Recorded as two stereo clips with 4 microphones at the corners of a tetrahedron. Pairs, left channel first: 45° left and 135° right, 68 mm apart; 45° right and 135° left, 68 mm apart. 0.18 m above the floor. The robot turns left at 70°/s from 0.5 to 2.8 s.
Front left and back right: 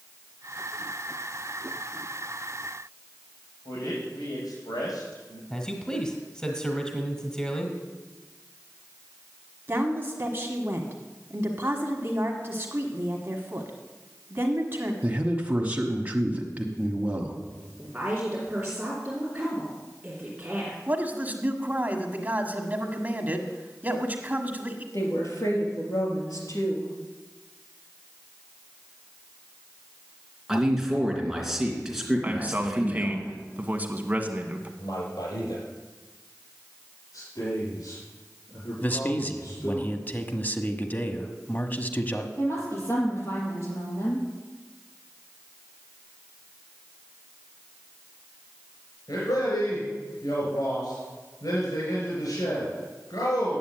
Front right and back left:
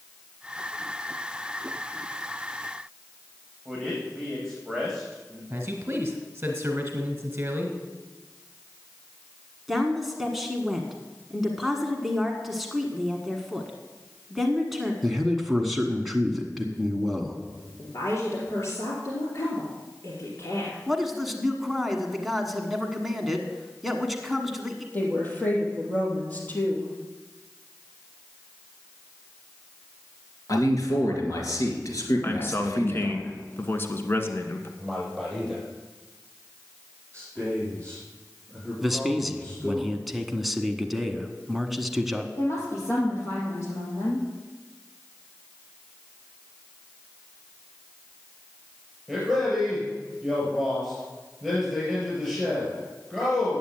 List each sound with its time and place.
3.6 s a man speaking: 45° left, 7 m
5.5 s a man speaking: 110° left, 1.5 m
9.7 s a woman speaking: 140° right, 1.3 m
15.0 s a man speaking: 140° right, 1.1 m
17.8 s a woman speaking: 65° right, 3 m
20.9 s a man speaking: 140° right, 1.3 m
24.9 s a woman speaking: 20° left, 3.5 m
30.5 s a man speaking: 50° right, 3 m
32.2 s a man speaking: 80° right, 1.4 m
34.8 s a man speaking: 45° left, 4.5 m
37.1 s a man speaking: 25° left, 6 m
38.8 s a man speaking: 50° left, 1.0 m
42.4 s a woman speaking: 5° left, 7 m
49.1 s a man speaking: 45° left, 4 m